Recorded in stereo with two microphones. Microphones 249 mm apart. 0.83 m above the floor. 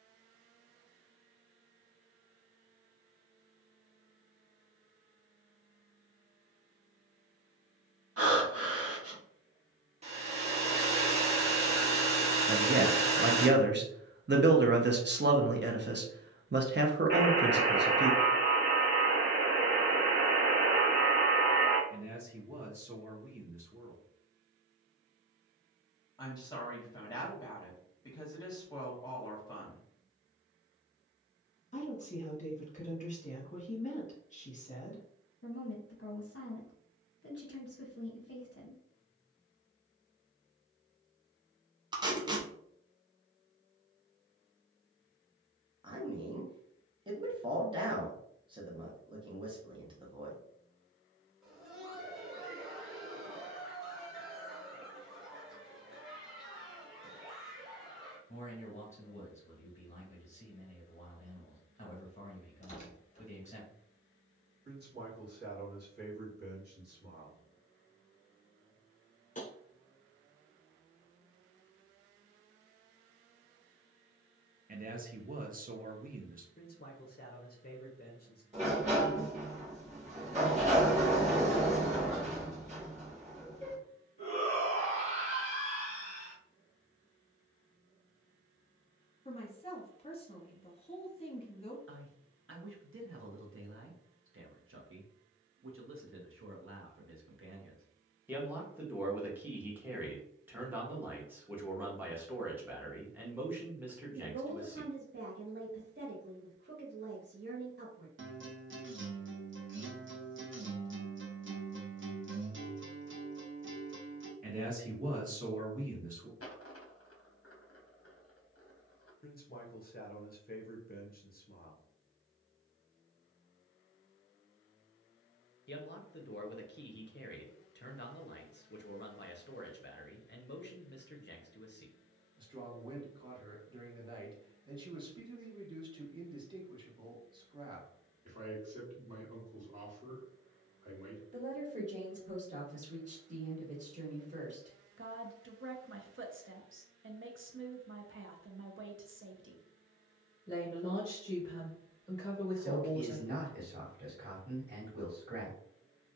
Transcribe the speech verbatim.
And yet, like the others, the builder of this slovenly edifice must have her own principles of beauty. And as he was, so are we in this world. I'm sorry you found out about it, because it has spoiled all our fun. I don't see how David could understand what he meant, she said. For a moment the girl was silent. Then she turned swiftly and faced him. I mean, it would fall down, said the monk, looking wistfully into the void. Or in your walks in the woods will you be likely to see many of the wild animals, however far you may go, with the exception. Prince Michael sat on his favorite bench and smiled. And as he was, so are we in this. Prince Michael sat on his favorite bench and smiled. For myself, personally, the whole thing can go. I I wish we did have a little daylight, stammered Chucky, which elicited a short laugh from his companions. He unlocked the door with a key he carried, turned on the lights, which were run by a storage battery, and motioned Mister He Jenks to a seat. He rolled upon his back and lay pathetically with crooked legs yearning upward. And as he was, so are we in this world. Prince Michael sat on his favorite bench and smiled. He unlocked the door with a key he carried, turned on the lights, which were run by a storage battery, and motioned Mister Jenks to a seat. A strong wind caught her during the night, and she was speedily reduced to indistinguishable scrap. If I accepted my uncle's offer, I might. The letter for Jane's post office reached the end of its journey first. God, direct my footsteps and make smooth my path and my way to safety. Lay in a large stew pan and cover with Silk hot water. Silk is not as soft as cotton and will scrap.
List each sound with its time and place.
8.2 s breathing: 70° right (ahead or behind), 0.8 m
10.0 s a hair dryer: 25° right (ahead or behind), 0.7 m
12.5 s a man speaking: 45° right (ahead or behind), 0.5 m
17.1 s a buzzer: 45° right (ahead or behind), 0.8 m
21.9 s a man speaking: 10° right (ahead or behind), 0.7 m
26.2 s a woman speaking: 15° left (ahead or behind), 1.0 m
31.7 s a woman speaking: 30° left (ahead or behind), 0.9 m
35.4 s a woman speaking: 50° left (ahead or behind), 0.6 m
41.9 s tape being pulled: 15° right (ahead or behind), 0.5 m
45.8 s a man speaking: 20° right (ahead or behind), 0.8 m
51.4 s laughter: centre (ahead or behind), 1.2 m
58.3 s a man speaking: 30° left (ahead or behind), 1.2 m
62.6 s tearing paper: 30° left (ahead or behind), 1.1 m
64.7 s a man speaking: 40° right (ahead or behind), 1.5 m
69.3 s tapping: 30° left (ahead or behind), 0.5 m
74.7 s a man speaking: 35° right (ahead or behind), 0.5 m
76.6 s a man speaking: 40° left (ahead or behind), 0.5 m
78.5 s a sliding door: 30° right (ahead or behind), 1.1 m
84.2 s a shout: 40° right (ahead or behind), 1.6 m
89.2 s a woman speaking: 25° left (ahead or behind), 0.9 m
91.9 s a man speaking: 55° right (ahead or behind), 0.7 m
98.3 s a man speaking: 10° right (ahead or behind), 0.8 m
104.2 s a woman speaking: 45° right (ahead or behind), 0.7 m
108.2 s a guitar: 50° right (ahead or behind), 0.5 m
114.4 s a man speaking: 35° right (ahead or behind), 1.2 m
116.4 s a dropped coin: 65° left (ahead or behind), 0.6 m
119.2 s a man speaking: 40° left (ahead or behind), 0.6 m
125.7 s a man speaking: 45° left (ahead or behind), 0.5 m
132.4 s a man speaking: 20° right (ahead or behind), 0.8 m
138.2 s a man speaking: 30° right (ahead or behind), 1.5 m
141.3 s a woman speaking: 30° right (ahead or behind), 1.1 m
145.0 s a woman speaking: 55° right (ahead or behind), 0.6 m
150.5 s a woman speaking: 15° left (ahead or behind), 1.2 m
152.6 s a man speaking: 40° right (ahead or behind), 1.4 m